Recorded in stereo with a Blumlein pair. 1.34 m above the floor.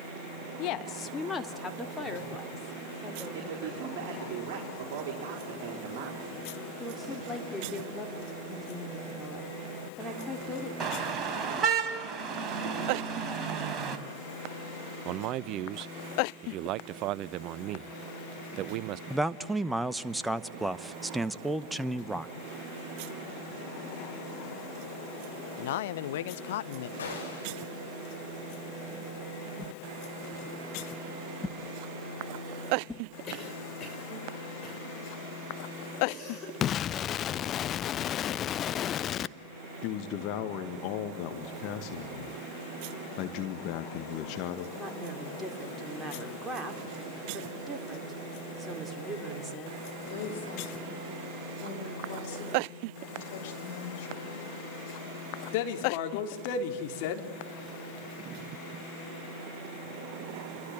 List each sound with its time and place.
0.6 s a woman speaking: 45° left, 1.3 m; by 4.0 s 5° right, 6 m
3.3 s a man speaking: 45° right, 4 m
6.8 s a woman speaking: 10° left, 3.5 m
10.8 s a car horn: 20° right, 3.5 m
15.1 s a man speaking: 35° right, 0.5 m
19.1 s a man speaking: 5° right, 0.9 m
25.6 s a man speaking: 55° left, 1.0 m
27.0 s a gunshot: 65° left, 6 m
29.6 s a whoosh: 10° left, 1.4 m
33.3 s a cough: 25° left, 6.5 m
36.6 s an explosion: 30° left, 0.6 m
39.8 s a man speaking: 40° left, 1.9 m
44.8 s a woman speaking: 10° right, 4.5 m
50.1 s a woman speaking: 45° left, 6 m
55.5 s a man speaking: 45° left, 3.5 m